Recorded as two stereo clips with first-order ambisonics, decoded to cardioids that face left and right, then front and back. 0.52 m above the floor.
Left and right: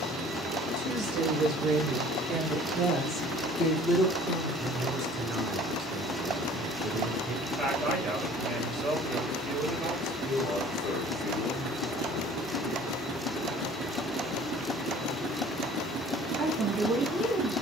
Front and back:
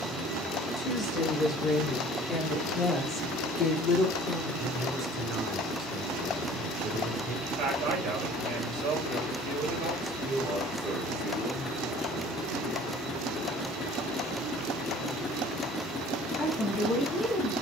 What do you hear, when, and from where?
0.8 s a woman speaking: 95° right, 1.8 m; by 4.5 s 40° left, 1.4 m
4.6 s a man speaking: 135° right, 1.2 m
7.4 s a man speaking: 160° right, 2.0 m
10.0 s a man speaking: 115° left, 1.4 m
16.4 s a woman speaking: 50° right, 0.8 m